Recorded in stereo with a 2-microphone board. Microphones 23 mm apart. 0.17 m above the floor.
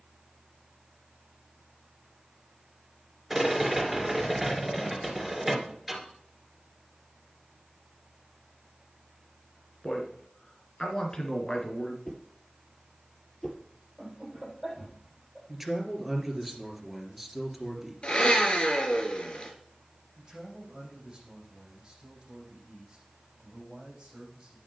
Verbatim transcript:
But I want to know why the word... You traveled under this north wind, still toward the east. You traveled under this north wind, still toward the east, on the wide surface of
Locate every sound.
3.3 s a rattle: 5° right (ahead or behind), 3 m
9.8 s a man speaking: 30° left (ahead or behind), 2.5 m
12.1 s a whoosh: 20° left (ahead or behind), 2.5 m
14.0 s laughter: 15° right (ahead or behind), 7 m
15.5 s a man speaking: 5° right (ahead or behind), 2.5 m
18.0 s a blender: 50° left (ahead or behind), 2.5 m
20.2 s a man speaking: 35° right (ahead or behind), 6.5 m